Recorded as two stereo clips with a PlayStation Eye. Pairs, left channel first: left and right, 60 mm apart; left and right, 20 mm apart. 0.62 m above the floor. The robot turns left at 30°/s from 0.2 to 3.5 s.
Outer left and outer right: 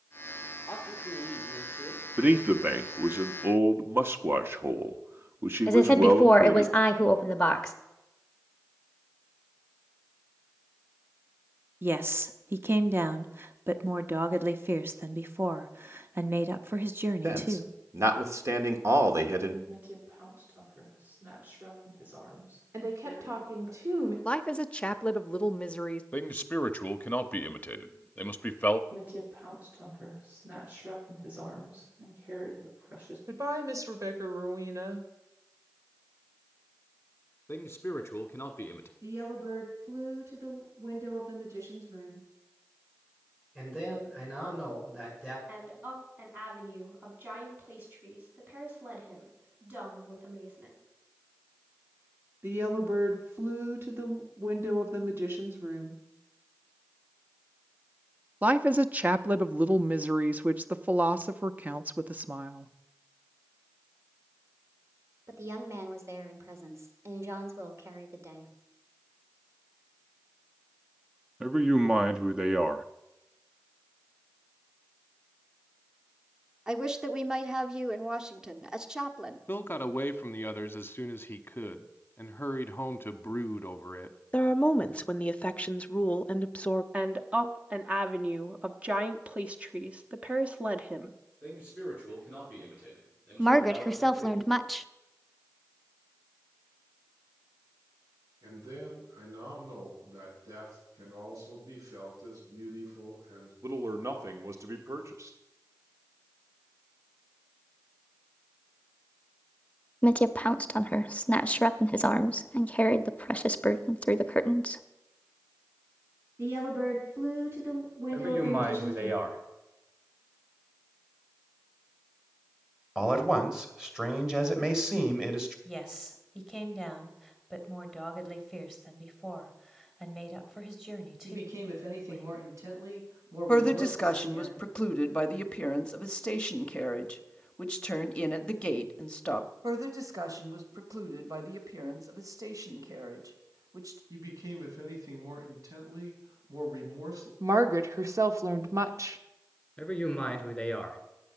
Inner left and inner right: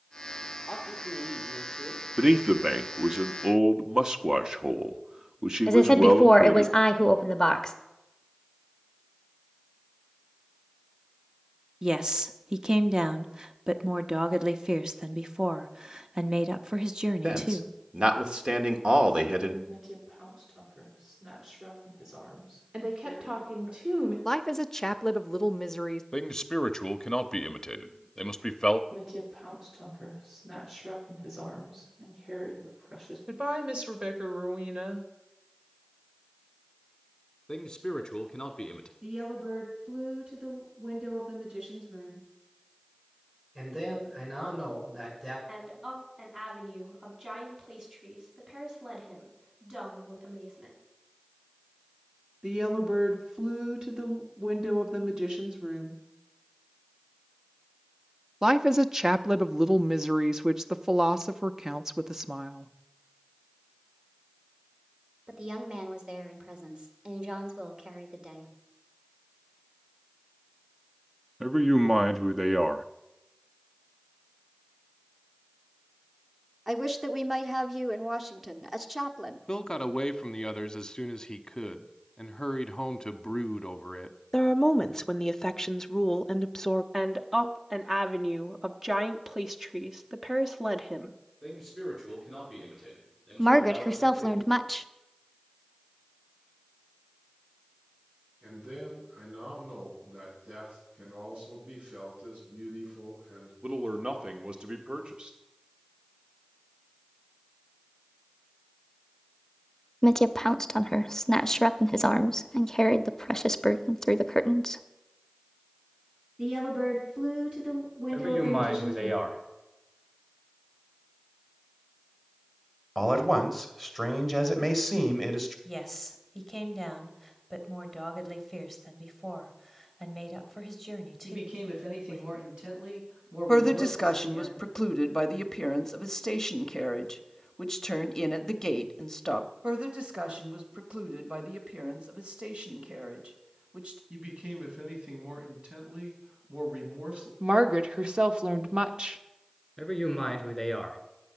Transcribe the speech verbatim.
Beneath the bank was an old musquash hole, which he As I was said well before, it was acquainted. I who opened the box. Yes, he came down, but more doggedly fierce than before, and made up for his journey Bent, too. notwithstanding all they had Menton pounced on her, snatched her up in his arms, and they kept talking too. Life is a chaplet of little miseries. Things spiritual cannot be imitated. They must be felt. Menton pounced on her, snatched her up in his arms, and carried the precious... Goodbye, Miss Rebecca Rowena. Things spiritual cannot be imitated. The yellow bird flew to the window of the magician's room. And then I now know that that... And up an avenue of giant place trees the Paris led him, dumb with amazement. The yellow bird flew to the window of the magician's room. Life is a chaplet of little miseries which the philosopher counts with a smile. But the young man was there in presence, and Jean's will carried the day. Never you mind who they are. I wish that we might have you in Washington as chaplain. Phil got away from the others as soon as he could, and hurried home to brood over it. There are moments when the affections rule and absorb, and up an avenue of giant place trees the Paris led him. Things spiritual cannot be imitated. Margaret herself learned much. And then I now know that death can also be felt as beautiful as... Little or nothing was to be purchased. Mitya pounced on her, snatched her up in his arms, and carried the precious burden through the curtains. The yellow bird flew to the window. Never you mind who they are. All at once, strange as it may seem, it is true. Yes, he came down, but more doggedly fierce than before, and made up for his journey too. He became, if anything, more intently... More Further discussion was precluded by the appearance of a station carriage, which turned in at the gate and stopped. Further discussion was precluded by the appearance of a station carriage, which... He became, if anything, more intently, more remorseful. Margaret herself learned much. Never you mind who they are.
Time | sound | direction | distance
0.7 | a man speaking | 50° left | 2.0 m
2.2 | a man speaking | 40° right | 0.9 m
5.7 | a woman speaking | 15° left (ahead or behind) | 0.9 m
11.8 | a woman speaking | 40° right (ahead or behind) | 0.8 m
17.2 | a man speaking | 55° right (ahead or behind) | 1.5 m
19.7 | a woman speaking | 30° right (ahead or behind) | 10 m
22.7 | a woman speaking | 60° right (ahead or behind) | 2 m
24.2 | a woman speaking | 20° left (ahead or behind) | 0.7 m
26.1 | a man speaking | 25° left (ahead or behind) | 0.8 m
28.9 | a woman speaking | 30° right (ahead or behind) | 9 m
33.3 | a woman speaking | 70° right (ahead or behind) | 2 m
37.5 | a man speaking | 30° left (ahead or behind) | 1.2 m
39.0 | a woman speaking | 55° right (ahead or behind) | 9 m
43.5 | a man speaking | 15° right (ahead or behind) | 9 m
45.5 | a woman speaking | 30° right (ahead or behind) | 6.5 m
52.4 | a woman speaking | 40° right (ahead or behind) | 1.6 m
58.4 | a woman speaking | 30° right (ahead or behind) | 0.6 m
65.3 | a woman speaking | 55° right (ahead or behind) | 2.5 m
71.4 | a man speaking | 15° right (ahead or behind) | 0.6 m
76.7 | a woman speaking | 10° right (ahead or behind) | 1.2 m
79.5 | a man speaking | 35° left (ahead or behind) | 0.9 m
84.3 | a woman speaking | 20° left (ahead or behind) | 0.7 m
86.9 | a woman speaking | 20° right (ahead or behind) | 1.0 m
91.4 | a man speaking | 25° right (ahead or behind) | 7.5 m
93.4 | a woman speaking | centre (ahead or behind) | 0.7 m
98.4 | a man speaking | 80° right | 7 m
103.6 | a man speaking | 60° right (ahead or behind) | 1.3 m
110.0 | a woman speaking | 25° left (ahead or behind) | 0.8 m
116.4 | a woman speaking | 50° right (ahead or behind) | 5.5 m
118.1 | a man speaking | 35° right (ahead or behind) | 2.5 m
123.0 | a man speaking | 5° right (ahead or behind) | 2.5 m
125.7 | a woman speaking | 10° right (ahead or behind) | 3 m
131.2 | a man speaking | 60° right (ahead or behind) | 5.5 m
133.5 | a woman speaking | 15° left (ahead or behind) | 1.2 m
139.6 | a woman speaking | 80° right | 2.5 m
144.1 | a man speaking | 80° right | 4 m
147.4 | a woman speaking | 60° right (ahead or behind) | 1.1 m
149.8 | a man speaking | 15° left (ahead or behind) | 2.5 m